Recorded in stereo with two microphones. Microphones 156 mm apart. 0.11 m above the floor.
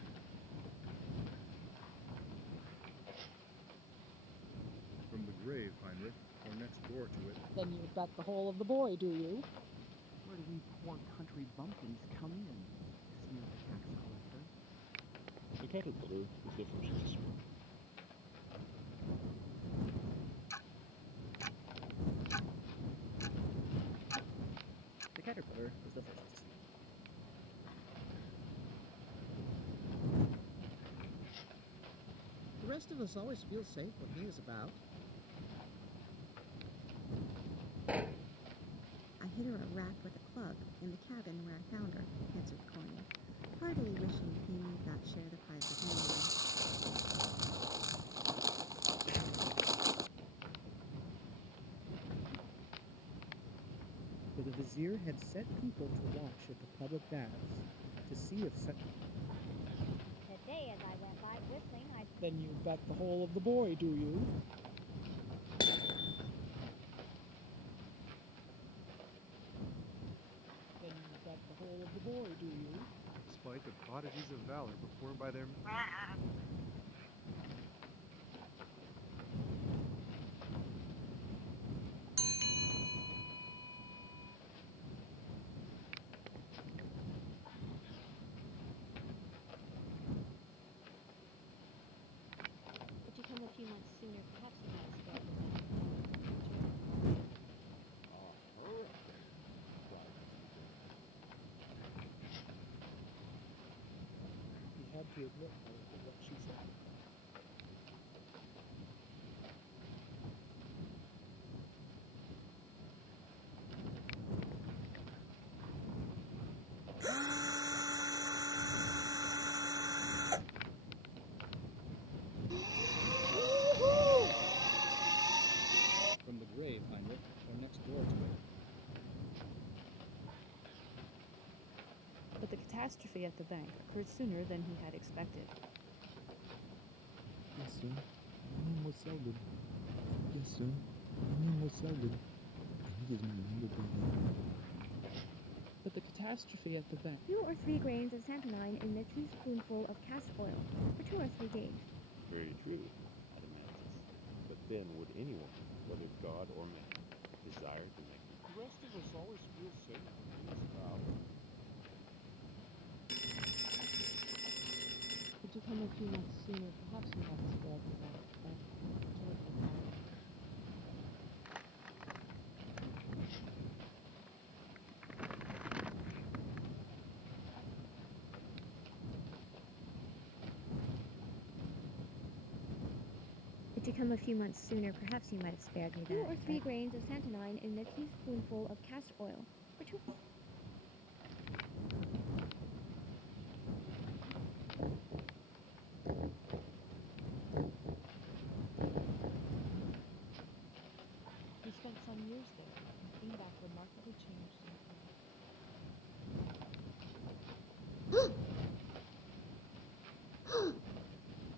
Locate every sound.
5.1 s a man speaking: 20° right (ahead or behind)
7.6 s a woman speaking: 30° right (ahead or behind)
10.2 s a woman speaking: 5° left (ahead or behind)
15.6 s a man speaking: 55° right (ahead or behind)
20.5 s ticking: 20° left (ahead or behind)
25.2 s a man speaking: 80° right
32.6 s a man speaking: 30° right (ahead or behind)
37.9 s knocking: 10° right (ahead or behind)
39.2 s a woman speaking: 25° left (ahead or behind)
45.6 s dishes clattering: 20° right (ahead or behind)
49.1 s a door slam: 75° left (ahead or behind)
54.4 s a man speaking: 15° right (ahead or behind)
60.3 s a woman speaking: 45° left (ahead or behind)
62.2 s a woman speaking: 65° right (ahead or behind)
65.6 s hammering: 30° left (ahead or behind)
70.8 s a woman speaking: 55° right (ahead or behind)
73.3 s a man speaking: 5° right (ahead or behind)
75.7 s a cat meowing: centre (ahead or behind)
82.2 s a bell: 20° right (ahead or behind)
93.1 s a woman speaking: 40° right (ahead or behind)
98.1 s a man speaking: 60° left (ahead or behind)
104.8 s a man speaking: 55° left (ahead or behind)
117.0 s a drill: 25° right (ahead or behind)
122.5 s a splash: 25° right (ahead or behind)
126.3 s a man speaking: 40° right (ahead or behind)
132.4 s a woman speaking: 50° right (ahead or behind)
137.5 s a man speaking: 60° right (ahead or behind)
140.3 s a man speaking: 35° right (ahead or behind)
145.8 s a woman speaking: 35° right (ahead or behind)
147.3 s a woman speaking: 70° left (ahead or behind)
152.3 s a man speaking: 45° right (ahead or behind)
158.5 s a man speaking: 15° right (ahead or behind)
163.1 s a phone ringing: 65° left (ahead or behind)
165.4 s a woman speaking: 30° right (ahead or behind)
171.4 s crumpling: 5° right (ahead or behind)
183.8 s a woman speaking: 75° left (ahead or behind)
186.1 s a woman speaking: 10° left (ahead or behind)
190.1 s a snare drum: 35° right (ahead or behind)
194.8 s knocking: 75° right (ahead or behind)
201.6 s a woman speaking: 40° left (ahead or behind)
208.1 s a gasp: 20° left (ahead or behind)